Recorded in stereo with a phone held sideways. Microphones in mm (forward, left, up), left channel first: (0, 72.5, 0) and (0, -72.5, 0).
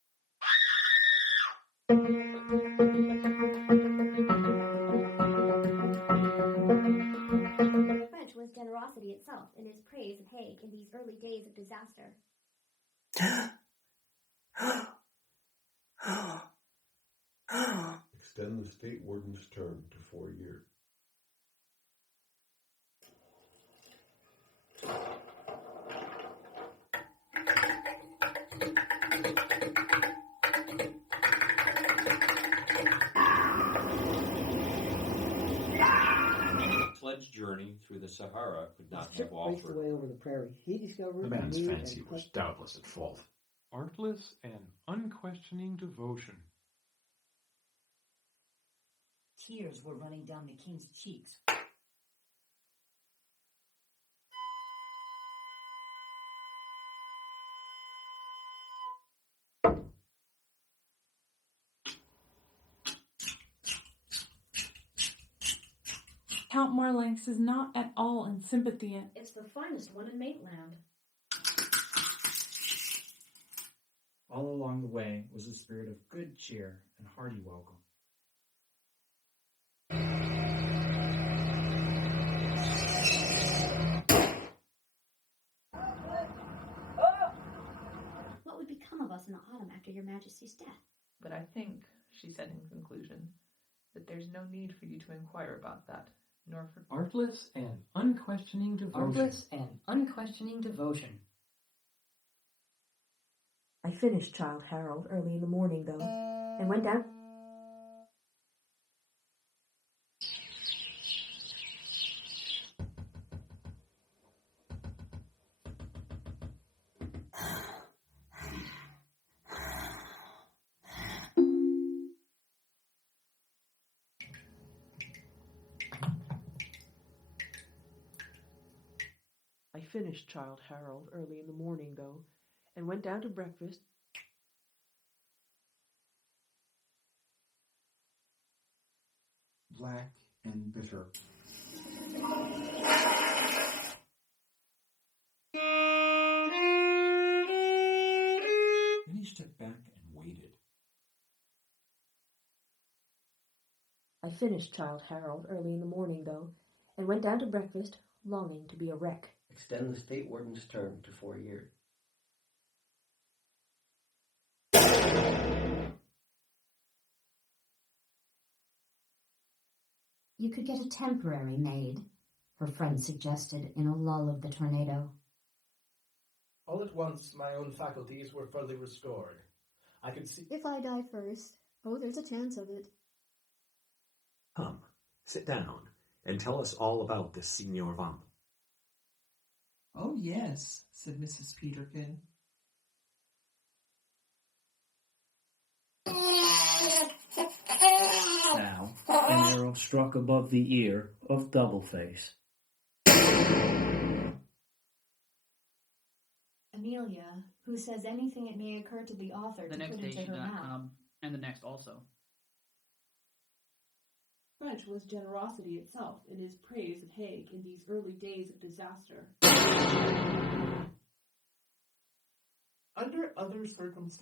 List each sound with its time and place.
0.4 s a scream: 60° right (ahead or behind), 2.5 m
1.9 s a piano: 35° left (ahead or behind), 1.6 m
8.1 s a woman speaking: 15° left (ahead or behind), 1.4 m
13.1 s a gasp: 20° left (ahead or behind), 0.8 m
18.1 s a man speaking: 50° left (ahead or behind), 2 m
23.0 s a dropped coin: 70° left (ahead or behind), 1.4 m
26.9 s typing on a keyboard: 35° left (ahead or behind), 1.9 m
33.1 s a scream: 60° right (ahead or behind), 1.3 m
37.0 s a man speaking: 45° left (ahead or behind), 1.0 m
38.9 s a man speaking: 60° left (ahead or behind), 0.6 m
41.2 s a man speaking: 25° right (ahead or behind), 1.1 m
43.7 s a man speaking: 5° right (ahead or behind), 0.7 m
49.4 s a man speaking: 50° right (ahead or behind), 2 m
51.5 s a clap: 10° left (ahead or behind), 1.2 m
54.3 s a flute: 55° right (ahead or behind), 2 m
59.6 s knocking: 80° right, 0.7 m
61.9 s ticking: 10° right (ahead or behind), 0.9 m
63.2 s chewing: 75° right (ahead or behind), 2.5 m
66.5 s a woman speaking: 35° left (ahead or behind), 0.8 m
69.2 s a woman speaking: 75° left (ahead or behind), 1.3 m
71.3 s a crack: 50° left (ahead or behind), 1.7 m
74.3 s a man speaking: 45° right (ahead or behind), 1.6 m
79.9 s sawing: 70° right (ahead or behind), 2.5 m
84.1 s a gunshot: 65° left (ahead or behind), 0.7 m
85.7 s a shout: 65° right (ahead or behind), 2.5 m
88.5 s a woman speaking: 50° right (ahead or behind), 1.5 m
91.2 s a woman speaking: 10° left (ahead or behind), 1.0 m
96.9 s a man speaking: 30° left (ahead or behind), 1.0 m
98.9 s a man speaking: 30° left (ahead or behind), 1.3 m
103.8 s a woman speaking: 15° right (ahead or behind), 0.8 m
106.0 s a guitar: 45° right (ahead or behind), 2.5 m
110.2 s a bird: 75° right (ahead or behind), 3 m
112.8 s tapping: 30° right (ahead or behind), 1.3 m
117.3 s a gasp: 20° right (ahead or behind), 1.1 m
121.4 s a ringtone: 70° left (ahead or behind), 0.6 m
124.2 s dripping: 25° right (ahead or behind), 0.9 m
129.7 s a woman speaking: 5° right (ahead or behind), 0.6 m
134.1 s a finger snap: 70° right (ahead or behind), 1.4 m
139.7 s a man speaking: 35° right (ahead or behind), 1.6 m
141.1 s a toilet flushing: 65° left (ahead or behind), 1.1 m
145.5 s a violin: 70° left (ahead or behind), 0.8 m
149.1 s a man speaking: 45° left (ahead or behind), 1.1 m
154.2 s a woman speaking: 30° right (ahead or behind), 0.6 m
159.5 s a man speaking: 35° left (ahead or behind), 1.5 m
164.7 s a door slam: 55° left (ahead or behind), 1.9 m
170.4 s a woman speaking: 25° right (ahead or behind), 1.4 m
176.7 s a man speaking: 50° right (ahead or behind), 2.5 m
180.5 s a woman speaking: 20° left (ahead or behind), 0.6 m
184.6 s a man speaking: 20° left (ahead or behind), 0.8 m
189.9 s a woman speaking: 35° left (ahead or behind), 2.5 m
196.1 s a baby crying: 75° left (ahead or behind), 1.0 m
198.5 s a man speaking: 70° right (ahead or behind), 0.8 m
203.1 s a door slam: 75° left (ahead or behind), 0.5 m
206.7 s a woman speaking: 45° right (ahead or behind), 1.3 m
209.7 s a man speaking: 5° right (ahead or behind), 0.7 m
214.6 s a woman speaking: 40° right (ahead or behind), 2 m
219.4 s a door slam: 35° left (ahead or behind), 1.4 m
223.0 s a woman speaking: 55° right (ahead or behind), 1.8 m